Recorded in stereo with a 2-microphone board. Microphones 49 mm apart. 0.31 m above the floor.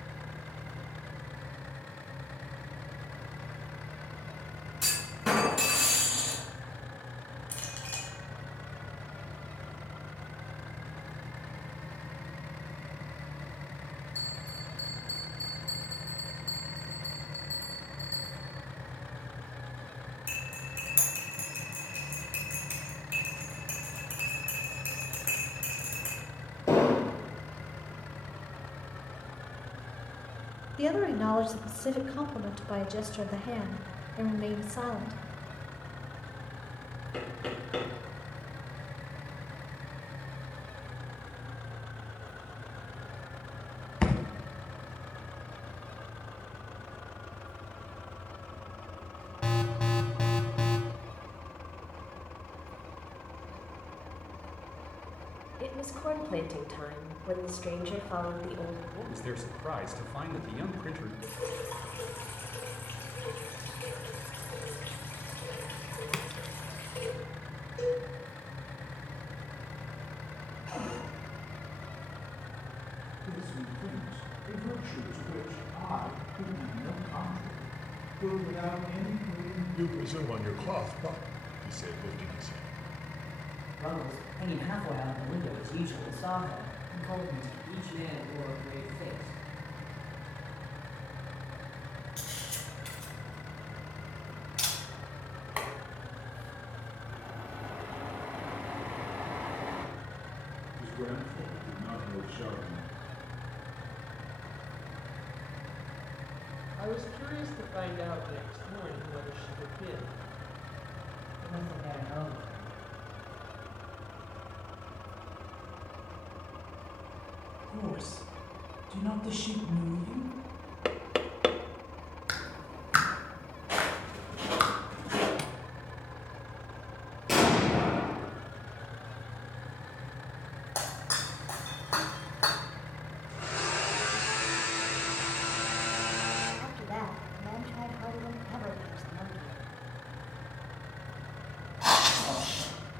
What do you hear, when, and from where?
4.8 s a clunk: 5° right (ahead or behind), 4.5 m
7.5 s a clink: 35° left (ahead or behind), 1.8 m
14.2 s a bell: 45° left (ahead or behind), 3 m
20.3 s cutlery clinking: 45° right (ahead or behind), 2.5 m
26.7 s an explosion: 85° left, 2.5 m
30.8 s a woman speaking: 10° left (ahead or behind), 0.9 m
37.1 s knocking: 20° left (ahead or behind), 3.5 m
44.0 s a thud: 20° left (ahead or behind), 1.0 m
49.4 s an alarm: 15° left (ahead or behind), 1.1 m
55.6 s a woman speaking: 25° left (ahead or behind), 1.1 m
58.9 s a man speaking: 15° right (ahead or behind), 1.1 m
61.2 s dripping: 45° left (ahead or behind), 1.3 m
66.1 s a splash: 15° left (ahead or behind), 0.5 m
67.8 s a cowbell: 80° left, 4.5 m
70.7 s a cupboard door: 20° left (ahead or behind), 1.8 m
73.3 s a woman speaking: 40° left (ahead or behind), 4.5 m
79.8 s a man speaking: 15° right (ahead or behind), 0.9 m
83.8 s a man speaking: 55° left (ahead or behind), 2 m
87.7 s a man speaking: 65° right (ahead or behind), 4.5 m
92.2 s a camera shutter: 15° left (ahead or behind), 4.5 m
95.6 s boiling: 35° right (ahead or behind), 1.8 m
100.8 s a man speaking: 40° right (ahead or behind), 4 m
106.8 s a woman speaking: 20° right (ahead or behind), 1.1 m
111.4 s a man speaking: 40° right (ahead or behind), 1.5 m
117.7 s a woman speaking: 10° left (ahead or behind), 1.7 m
120.8 s knocking: 20° right (ahead or behind), 0.5 m
122.3 s a clap: 40° right (ahead or behind), 1.5 m
123.7 s footsteps: 40° right (ahead or behind), 4.5 m; by 125.3 s 50° right (ahead or behind), 5.5 m
125.4 s tapping: 10° left (ahead or behind), 0.8 m
127.3 s an explosion: 5° right (ahead or behind), 3 m
130.8 s breaking glass: 50° left (ahead or behind), 2.5 m
133.3 s a blender: 45° left (ahead or behind), 3 m
136.6 s a woman speaking: 5° right (ahead or behind), 1.4 m
141.8 s breathing: 10° right (ahead or behind), 1.5 m